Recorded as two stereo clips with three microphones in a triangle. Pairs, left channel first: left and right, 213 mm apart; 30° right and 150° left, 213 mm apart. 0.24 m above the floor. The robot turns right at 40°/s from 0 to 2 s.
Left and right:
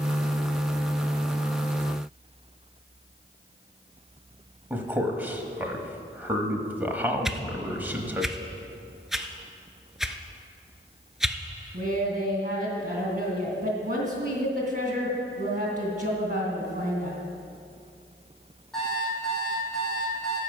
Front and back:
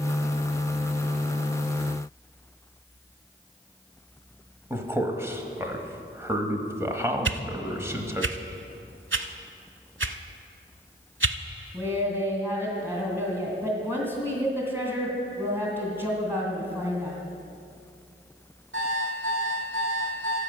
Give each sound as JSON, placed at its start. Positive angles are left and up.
{"t": 4.7, "sound": "a man speaking", "azimuth_deg": -155, "distance_m": 1.0}
{"t": 7.2, "sound": "a whoosh", "azimuth_deg": 180, "distance_m": 0.5}
{"t": 11.7, "sound": "a woman speaking", "azimuth_deg": -130, "distance_m": 2.5}
{"t": 18.7, "sound": "an alarm clock", "azimuth_deg": 180, "distance_m": 4.0}